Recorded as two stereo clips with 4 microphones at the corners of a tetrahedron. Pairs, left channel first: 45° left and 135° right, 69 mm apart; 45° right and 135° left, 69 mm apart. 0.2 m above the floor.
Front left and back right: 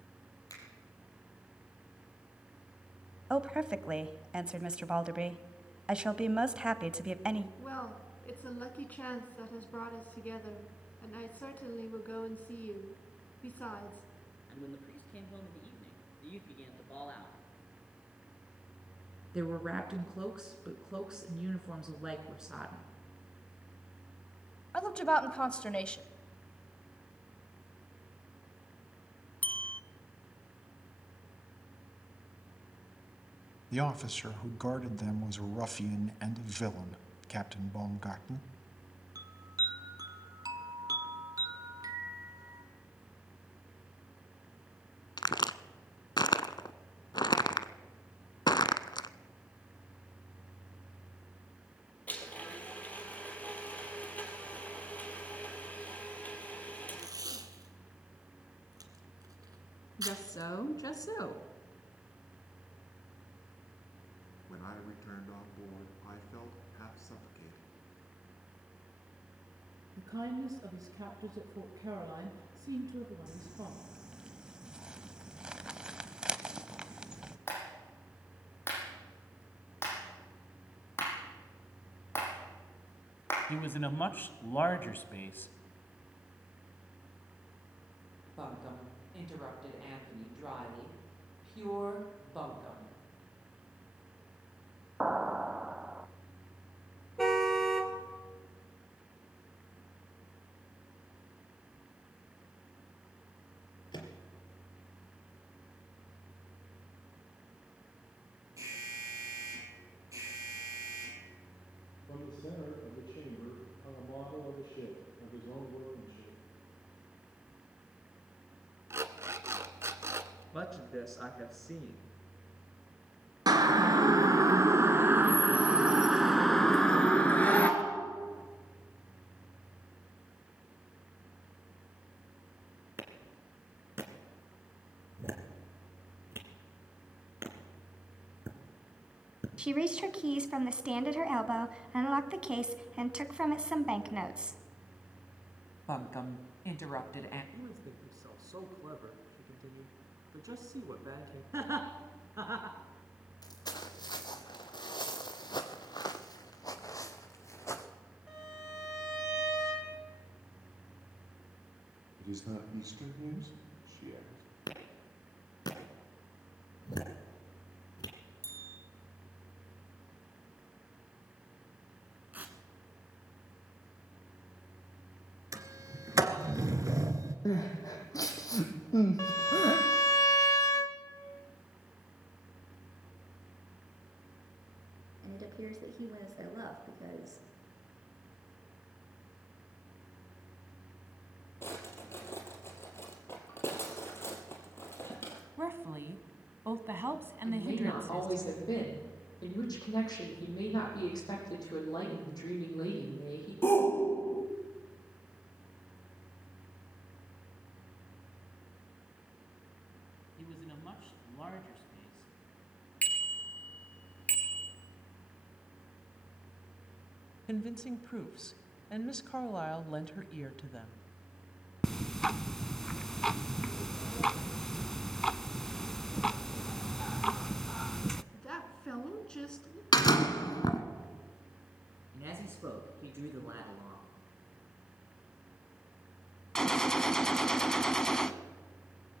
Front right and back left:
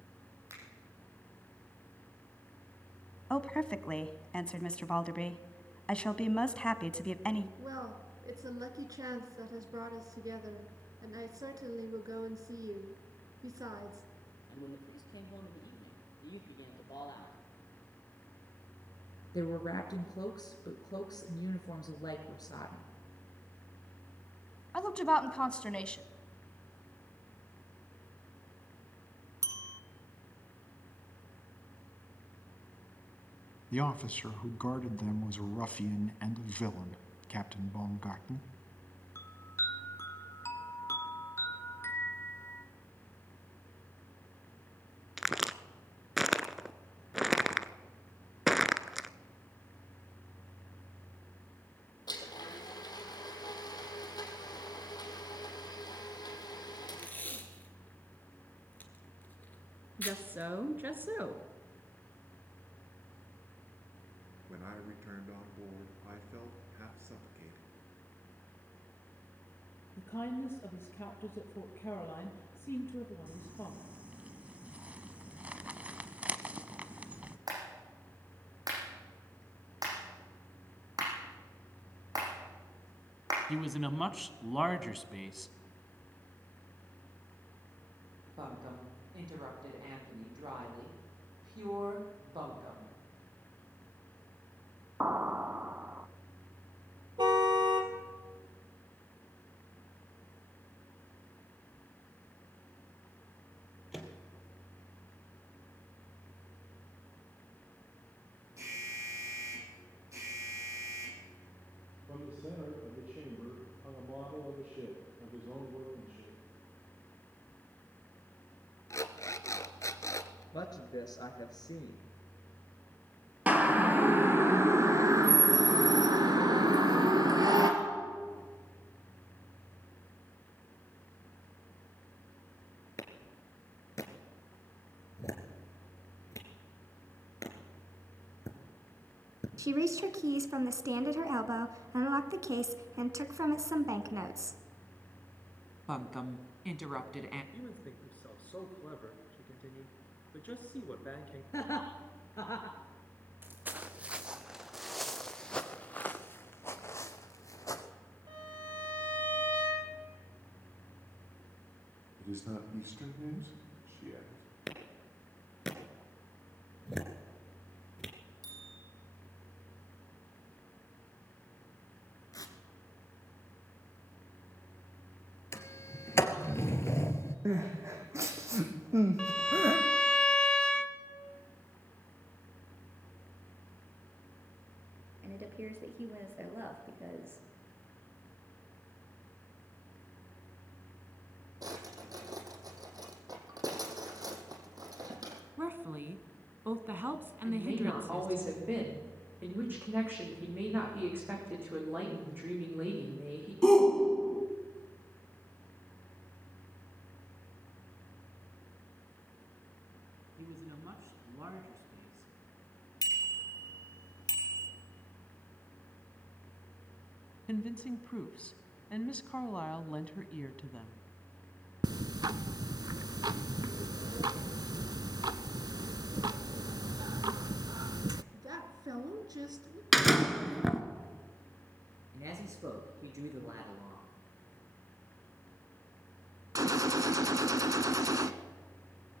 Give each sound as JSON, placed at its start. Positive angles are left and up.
{"t": 0.5, "sound": "a finger snap", "azimuth_deg": 85, "distance_m": 5.5}
{"t": 3.3, "sound": "a woman speaking", "azimuth_deg": -85, "distance_m": 1.0}
{"t": 7.6, "sound": "a woman speaking", "azimuth_deg": 110, "distance_m": 2.5}
{"t": 14.5, "sound": "a man speaking", "azimuth_deg": -25, "distance_m": 4.5}
{"t": 19.3, "sound": "a woman speaking", "azimuth_deg": -55, "distance_m": 2.5}
{"t": 24.7, "sound": "a woman speaking", "azimuth_deg": -5, "distance_m": 1.1}
{"t": 29.4, "sound": "a bell", "azimuth_deg": 110, "distance_m": 0.6}
{"t": 33.7, "sound": "a man speaking", "azimuth_deg": -40, "distance_m": 1.0}
{"t": 39.1, "sound": "a chime", "azimuth_deg": -100, "distance_m": 1.3}
{"t": 45.2, "sound": "a crack", "azimuth_deg": 45, "distance_m": 0.8}
{"t": 52.1, "sound": "a blender", "azimuth_deg": -25, "distance_m": 3.5}
{"t": 57.0, "sound": "tape being pulled", "azimuth_deg": -110, "distance_m": 2.0}
{"t": 60.0, "sound": "a woman speaking", "azimuth_deg": 75, "distance_m": 2.0}
{"t": 64.5, "sound": "a man speaking", "azimuth_deg": 85, "distance_m": 3.0}
{"t": 70.0, "sound": "a woman speaking", "azimuth_deg": -105, "distance_m": 3.5}
{"t": 73.3, "sound": "crumpling", "azimuth_deg": 165, "distance_m": 1.0}
{"t": 77.5, "sound": "a clap", "azimuth_deg": 105, "distance_m": 7.5}
{"t": 83.5, "sound": "a man speaking", "azimuth_deg": 45, "distance_m": 1.4}
{"t": 88.4, "sound": "a woman speaking", "azimuth_deg": 140, "distance_m": 9.0}
{"t": 95.0, "sound": "an explosion", "azimuth_deg": 160, "distance_m": 0.8}
{"t": 97.2, "sound": "a car horn", "azimuth_deg": 130, "distance_m": 2.5}
{"t": 103.9, "sound": "a microwave", "azimuth_deg": 50, "distance_m": 3.0}
{"t": 108.6, "sound": "an alarm", "azimuth_deg": 180, "distance_m": 7.5}
{"t": 112.1, "sound": "a man speaking", "azimuth_deg": 65, "distance_m": 6.5}
{"t": 118.9, "sound": "an alarm clock", "azimuth_deg": -85, "distance_m": 1.4}
{"t": 120.5, "sound": "a woman speaking", "azimuth_deg": -40, "distance_m": 2.5}
{"t": 123.5, "sound": "a siren", "azimuth_deg": -155, "distance_m": 3.0}
{"t": 133.0, "sound": "a clap", "azimuth_deg": -85, "distance_m": 2.5}
{"t": 139.6, "sound": "a woman speaking", "azimuth_deg": 155, "distance_m": 1.5}
{"t": 145.9, "sound": "a woman speaking", "azimuth_deg": 45, "distance_m": 1.7}
{"t": 147.5, "sound": "a man speaking", "azimuth_deg": -110, "distance_m": 3.0}
{"t": 151.5, "sound": "laughter", "azimuth_deg": -85, "distance_m": 3.5}
{"t": 153.4, "sound": "footsteps", "azimuth_deg": 70, "distance_m": 2.5}
{"t": 158.3, "sound": "a violin", "azimuth_deg": 140, "distance_m": 7.0}
{"t": 162.2, "sound": "a man speaking", "azimuth_deg": -170, "distance_m": 5.5}
{"t": 164.7, "sound": "a clap", "azimuth_deg": 40, "distance_m": 2.5}
{"t": 168.4, "sound": "a bell", "azimuth_deg": 100, "distance_m": 4.5}
{"t": 172.3, "sound": "tearing paper", "azimuth_deg": -70, "distance_m": 2.5}
{"t": 175.5, "sound": "a sliding door", "azimuth_deg": -95, "distance_m": 1.7}
{"t": 177.4, "sound": "crying", "azimuth_deg": 85, "distance_m": 3.0}
{"t": 179.2, "sound": "a violin", "azimuth_deg": 25, "distance_m": 1.0}
{"t": 185.2, "sound": "a woman speaking", "azimuth_deg": -165, "distance_m": 3.5}
{"t": 191.6, "sound": "a drawer", "azimuth_deg": 100, "distance_m": 3.0}
{"t": 195.6, "sound": "a woman speaking", "azimuth_deg": -175, "distance_m": 1.7}
{"t": 197.4, "sound": "a woman speaking", "azimuth_deg": 70, "distance_m": 10.0}
{"t": 203.6, "sound": "a shout", "azimuth_deg": 25, "distance_m": 1.3}
{"t": 210.4, "sound": "a man speaking", "azimuth_deg": 120, "distance_m": 2.0}
{"t": 213.0, "sound": "a bicycle bell", "azimuth_deg": -25, "distance_m": 3.0}
{"t": 217.5, "sound": "a woman speaking", "azimuth_deg": -20, "distance_m": 1.0}
{"t": 221.8, "sound": "ticking", "azimuth_deg": 130, "distance_m": 0.5}
{"t": 228.3, "sound": "a woman speaking", "azimuth_deg": 125, "distance_m": 2.5}
{"t": 229.9, "sound": "a door slam", "azimuth_deg": 45, "distance_m": 1.8}
{"t": 232.1, "sound": "a man speaking", "azimuth_deg": 170, "distance_m": 3.5}
{"t": 236.6, "sound": "a gunshot", "azimuth_deg": 125, "distance_m": 1.3}